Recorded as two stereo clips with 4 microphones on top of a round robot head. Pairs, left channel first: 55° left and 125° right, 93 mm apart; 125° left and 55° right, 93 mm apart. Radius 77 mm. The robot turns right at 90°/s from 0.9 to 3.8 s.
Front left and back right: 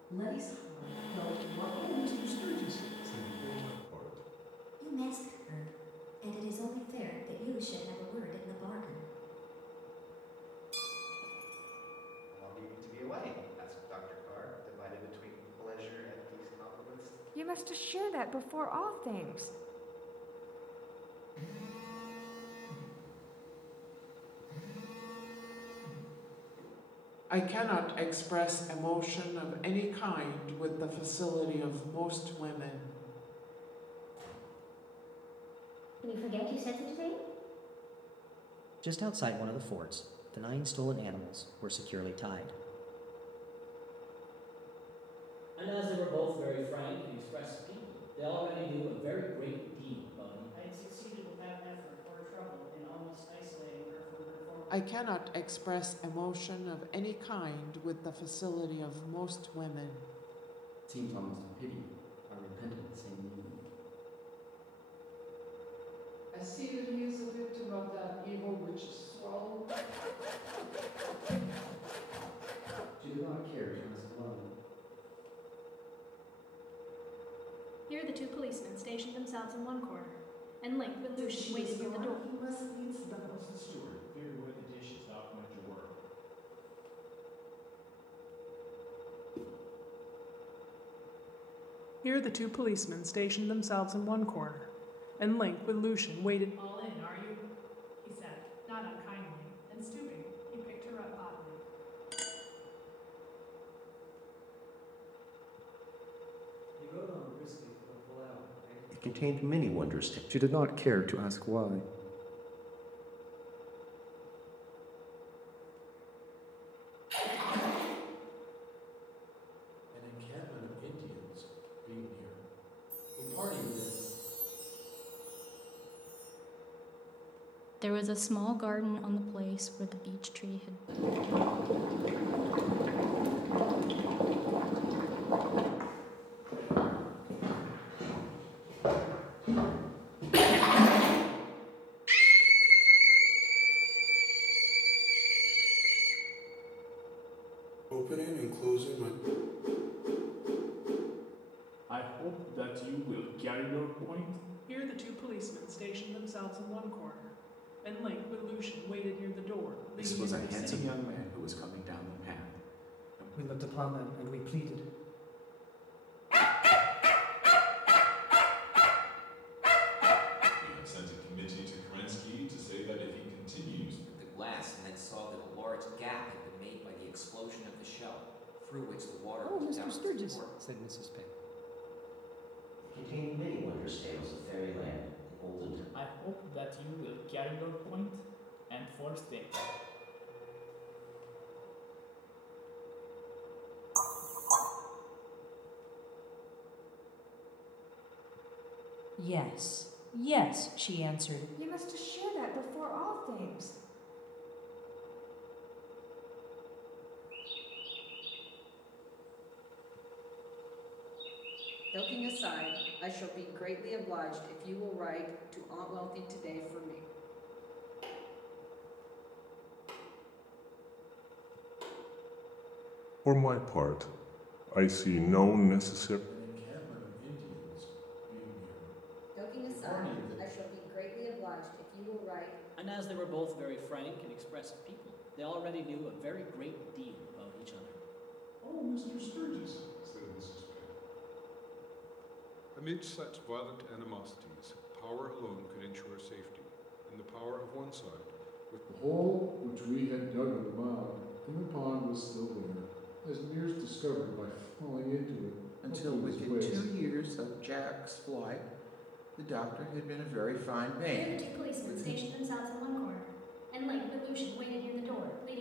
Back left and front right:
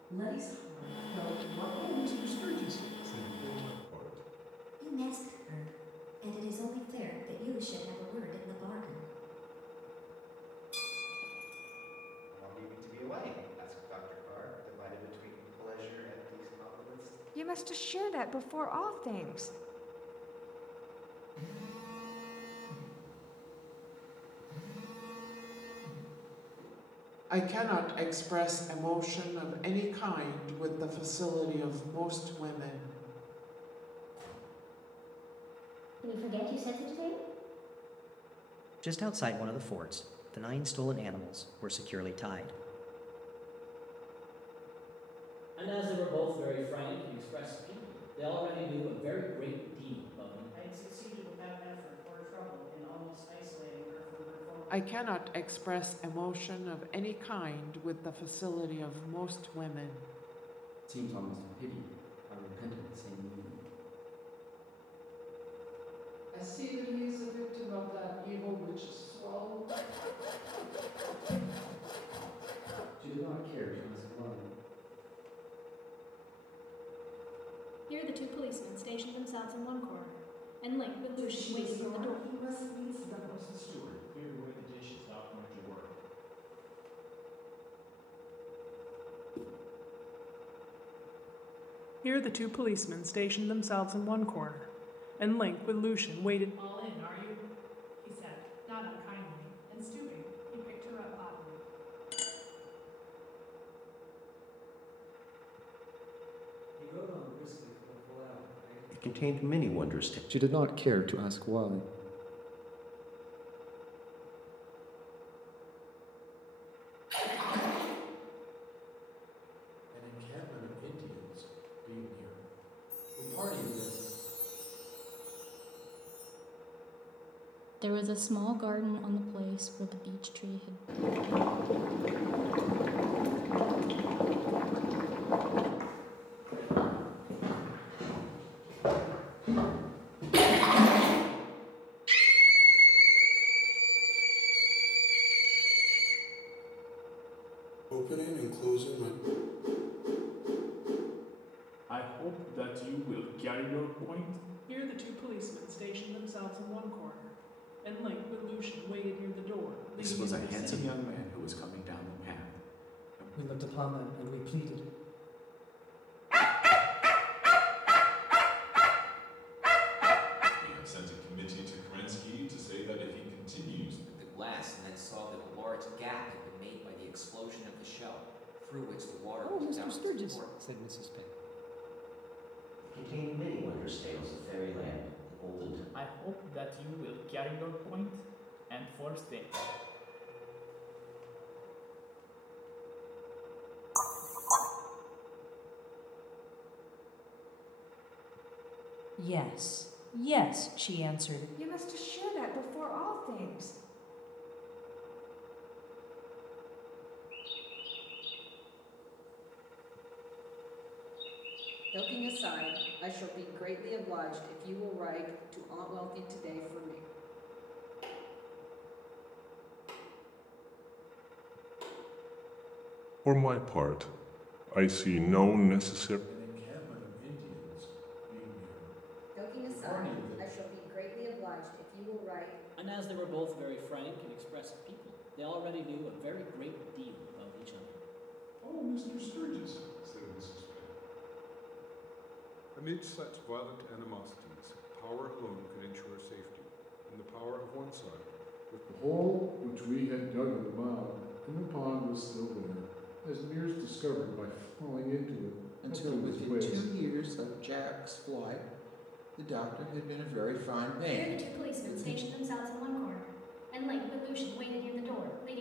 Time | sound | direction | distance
0.1 | a woman speaking | 5° left | 5.5 m
1.8 | a man speaking | straight ahead | 2.5 m
3.4 | a man speaking | 115° right | 1.8 m
4.8 | a woman speaking | 5° right | 4 m
10.7 | a bell | 130° right | 3 m
12.3 | a man speaking | 45° right | 3.5 m
17.4 | a woman speaking | 170° right | 0.6 m
21.4 | a phone buzzing | 20° right | 5.5 m
27.3 | a woman speaking | 10° right | 1.5 m
34.2 | a gunshot | 100° right | 4 m
36.0 | a woman speaking | 20° right | 1.6 m
38.8 | a man speaking | 140° right | 0.5 m
45.6 | a man speaking | 130° right | 3.5 m
50.5 | a man speaking | 120° right | 5 m
54.7 | a woman speaking | 55° left | 0.5 m
60.9 | a man speaking | 110° right | 3.5 m
66.3 | a woman speaking | 50° right | 5 m
69.7 | scissors | 135° left | 1.2 m
73.0 | a man speaking | 70° right | 5 m
77.9 | a woman speaking | 150° left | 1.7 m
81.2 | a woman speaking | 35° right | 3 m
83.2 | a man speaking | 100° right | 5.5 m
89.4 | a zipper | 155° left | 2 m
92.0 | a woman speaking | 80° left | 0.5 m
96.6 | a woman speaking | 25° right | 4 m
102.1 | a clink | 145° left | 0.8 m
106.8 | a man speaking | 50° right | 5 m
108.9 | a man speaking | straight behind | 0.7 m
110.3 | a man speaking | 65° right | 0.5 m
117.1 | a splash | 105° right | 3.5 m
119.9 | a man speaking | 95° right | 3 m
122.9 | a chime | 155° right | 3 m
127.8 | a woman speaking | 35° right | 0.6 m
130.9 | boiling | 155° right | 1.1 m
135.8 | footsteps | 55° right | 1.8 m
140.3 | a splash | 20° right | 3 m
142.1 | a scream | 60° right | 1.8 m
147.9 | keys jangling | 160° left | 1.1 m
149.2 | a whoosh | 10° right | 5.5 m
151.9 | a woman speaking | 155° right | 1.5 m
154.7 | a woman speaking | 35° right | 2.5 m
160.0 | a man speaking | 175° right | 1.7 m
163.4 | a man speaking | 125° left | 0.9 m
166.3 | a dog barking | 25° left | 0.5 m
170.6 | a man speaking | 90° right | 5.5 m
174.1 | a man speaking | 5° right | 2.5 m
179.4 | a man speaking | 85° right | 0.7 m
182.8 | a man speaking | 120° right | 5 m
185.9 | a woman speaking | 20° left | 1.0 m
189.5 | a bell | 125° right | 4.5 m
193.9 | knocking | 145° right | 0.6 m
199.2 | a woman speaking | 90° left | 0.7 m
201.6 | a woman speaking | 160° right | 2.0 m
207.3 | a bird | straight behind | 1.8 m
211.9 | a woman speaking | 30° right | 2 m
218.0 | chopping | 90° right | 3.5 m
223.2 | a man speaking | 25° left | 0.5 m
226.3 | a man speaking | 120° right | 5.5 m
229.3 | a woman speaking | straight ahead | 3 m
232.8 | a man speaking | 40° right | 1.4 m
238.6 | a man speaking | 90° right | 5.5 m
242.8 | a man speaking | 145° left | 1.0 m
248.9 | a man speaking | 125° right | 1.4 m
255.8 | a woman speaking | 55° right | 1.5 m
261.1 | a woman speaking | 160° right | 2.5 m